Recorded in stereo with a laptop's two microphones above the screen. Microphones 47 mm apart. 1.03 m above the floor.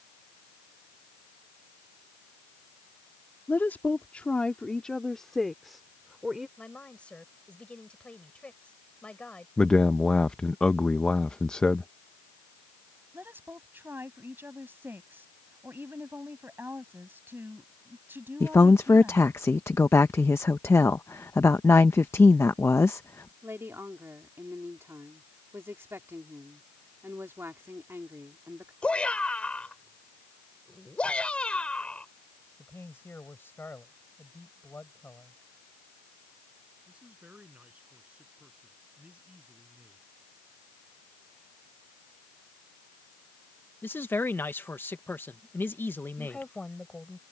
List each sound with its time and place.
3.5 s a woman speaking: 45° left (ahead or behind); by 6.5 s 10° right (ahead or behind)
6.6 s a woman speaking: 25° left (ahead or behind)
9.6 s a man speaking: 20° left (ahead or behind)
13.1 s a woman speaking: 50° right (ahead or behind)
18.4 s a woman speaking: 65° left (ahead or behind)
23.4 s a woman speaking: 60° right (ahead or behind)
28.8 s a shout: 25° left (ahead or behind)
32.6 s a man speaking: 50° left (ahead or behind)
36.9 s a man speaking: 30° right (ahead or behind)
43.8 s a man speaking: 50° left (ahead or behind)
46.2 s a woman speaking: 20° left (ahead or behind)